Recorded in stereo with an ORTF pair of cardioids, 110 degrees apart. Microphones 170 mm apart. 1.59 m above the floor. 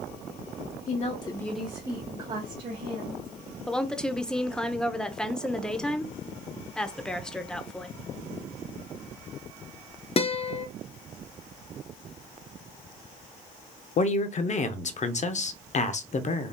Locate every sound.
0.9 s a woman speaking: 55° left, 1.4 m; by 3.3 s 60° right, 3 m
3.7 s a woman speaking: 5° left, 0.7 m
10.2 s a guitar: 35° left, 0.5 m
14.0 s a woman speaking: 45° left, 0.6 m